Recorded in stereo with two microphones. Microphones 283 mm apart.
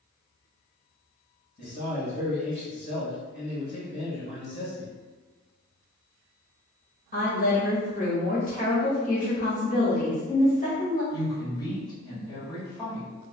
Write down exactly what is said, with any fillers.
They saw I was very anxious to sell it, and they would take advantage of my necessity. I led her through more terrible future possibilities in the second le- You can beat in every fight.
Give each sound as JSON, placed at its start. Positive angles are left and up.
{"t": 1.6, "sound": "a man speaking", "side_deg": 40, "distance_m": 1.6}
{"t": 7.1, "sound": "a woman speaking", "side_deg": 25, "distance_m": 1.0}
{"t": 11.1, "sound": "a woman speaking", "side_deg": 15, "distance_m": 1.8}